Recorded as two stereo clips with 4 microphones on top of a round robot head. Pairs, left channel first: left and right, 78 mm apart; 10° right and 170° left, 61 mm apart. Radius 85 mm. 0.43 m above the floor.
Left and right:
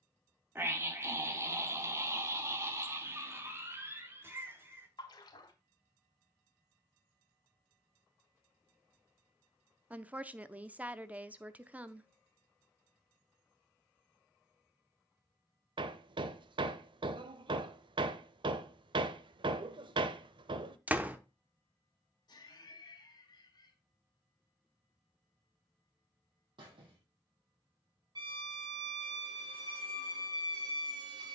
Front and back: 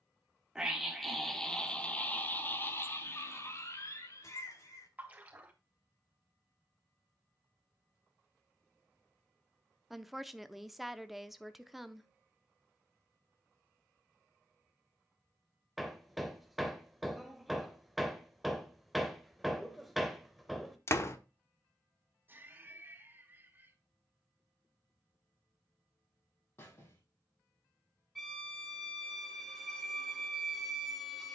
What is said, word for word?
Unfortunately, Saturdays were to come.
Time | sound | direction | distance
0.6 | a scream | 120° right | 1.4 m
5.0 | a splash | 105° left | 2 m
9.9 | a woman speaking | 110° right | 0.7 m
15.8 | hammering | 105° right | 0.7 m
20.9 | a door slam | 30° right | 0.9 m
22.3 | laughter | 110° left | 3.5 m
26.6 | a squeak | 70° right | 3 m
28.1 | a violin | 100° right | 2.5 m